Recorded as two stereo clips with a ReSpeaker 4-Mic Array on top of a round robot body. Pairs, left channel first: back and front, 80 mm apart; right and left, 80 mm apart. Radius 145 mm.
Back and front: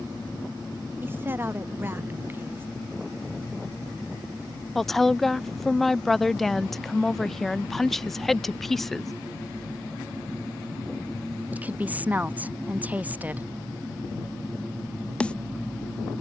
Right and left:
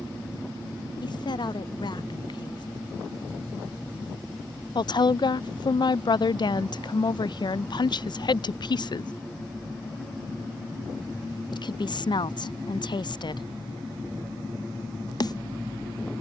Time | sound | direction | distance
1.0 | a woman speaking | 60° right | ?
4.8 | a woman speaking | 95° right | ?
11.5 | a woman speaking | 70° right | ?
15.2 | a snare drum | 105° right | ?